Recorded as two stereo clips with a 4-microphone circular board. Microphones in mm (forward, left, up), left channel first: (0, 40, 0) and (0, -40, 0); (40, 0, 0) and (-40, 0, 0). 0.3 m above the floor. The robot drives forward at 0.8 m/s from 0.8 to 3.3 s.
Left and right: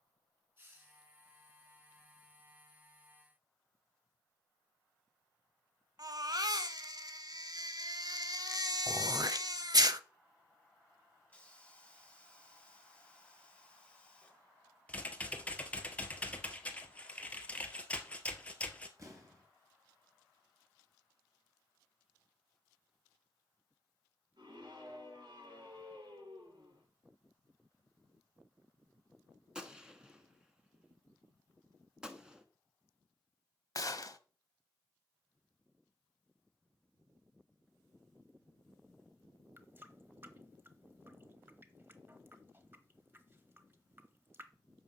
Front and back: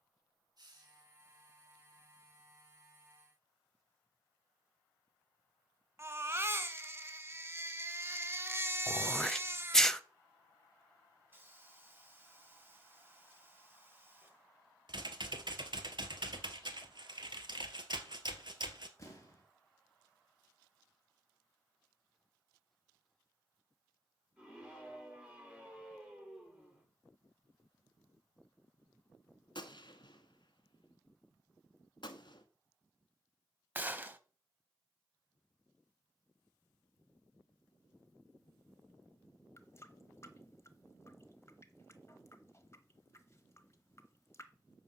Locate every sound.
0.6 s a hiss: 155° right, 3 m
6.0 s a baby crying: 120° right, 1.3 m
8.9 s throat clearing: 80° right, 0.6 m
11.3 s a hiss: 145° left, 1.3 m
14.9 s typing on a keyboard: 160° left, 1.3 m
19.0 s an explosion: 45° right, 3.5 m
24.4 s a scream: 105° right, 6 m
29.6 s a gunshot: 10° right, 1.3 m
33.8 s a gunshot: 120° left, 0.8 m
39.6 s a running tap: 40° right, 1.0 m